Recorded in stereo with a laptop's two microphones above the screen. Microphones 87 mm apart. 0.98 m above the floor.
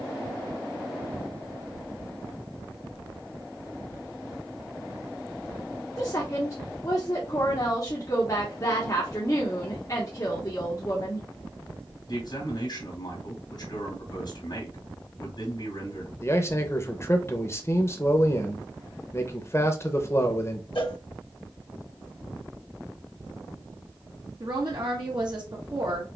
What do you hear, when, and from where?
6.0 s a woman speaking: 40° left (ahead or behind), 1.1 m
12.1 s a man speaking: 55° left (ahead or behind), 2.5 m
16.2 s a man speaking: 30° left (ahead or behind), 0.7 m
20.8 s a cowbell: 70° left (ahead or behind), 1.2 m
24.4 s a woman speaking: 50° right (ahead or behind), 1.2 m